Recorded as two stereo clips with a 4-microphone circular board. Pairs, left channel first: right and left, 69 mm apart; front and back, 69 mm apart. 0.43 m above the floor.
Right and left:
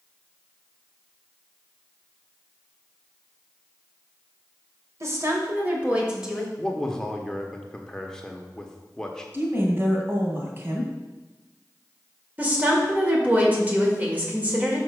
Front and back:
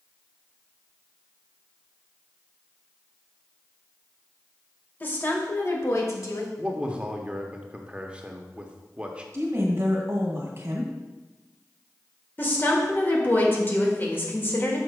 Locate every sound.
5.0 s a woman speaking: 55° left, 1.5 m; by 6.5 s 5° left, 1.5 m
6.6 s a man speaking: 155° right, 0.9 m
9.3 s a woman speaking: 140° left, 2 m
12.4 s a woman speaking: 35° left, 1.7 m